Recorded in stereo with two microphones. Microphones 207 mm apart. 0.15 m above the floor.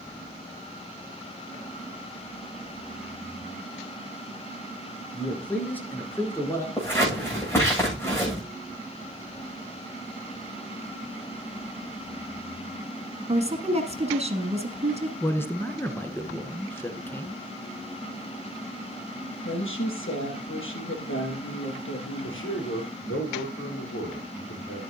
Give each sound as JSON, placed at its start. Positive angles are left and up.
{"t": 5.1, "sound": "a man speaking", "side_deg": 5, "distance_m": 3.0}
{"t": 6.8, "sound": "scissors", "side_deg": 10, "distance_m": 9.5}
{"t": 13.3, "sound": "a woman speaking", "side_deg": -30, "distance_m": 1.7}
{"t": 15.2, "sound": "a man speaking", "side_deg": 10, "distance_m": 1.5}
{"t": 19.4, "sound": "a woman speaking", "side_deg": 70, "distance_m": 4.0}
{"t": 22.2, "sound": "a man speaking", "side_deg": 70, "distance_m": 4.5}